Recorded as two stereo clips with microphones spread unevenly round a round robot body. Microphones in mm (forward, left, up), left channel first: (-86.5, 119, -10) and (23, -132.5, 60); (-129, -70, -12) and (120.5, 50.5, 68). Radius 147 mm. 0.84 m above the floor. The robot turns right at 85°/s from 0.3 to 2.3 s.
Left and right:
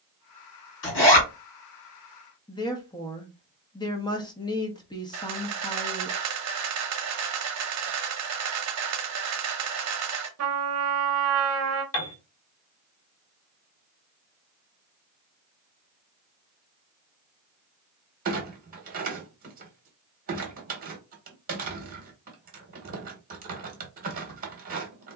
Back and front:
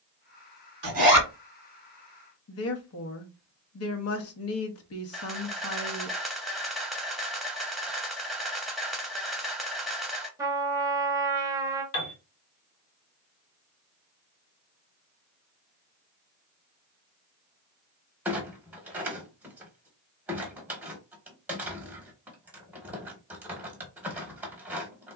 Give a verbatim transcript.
Therefore, there must needs be some higher.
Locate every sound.
0.8 s a zipper: 70° left, 1.7 m; by 1.3 s 110° left, 1.7 m
2.5 s a woman speaking: 175° right, 0.9 m
5.1 s a camera shutter: 55° right, 0.6 m
10.4 s a trumpet: 70° right, 0.8 m
11.9 s a piano: 170° right, 1.8 m
18.2 s a clunk: 40° right, 0.6 m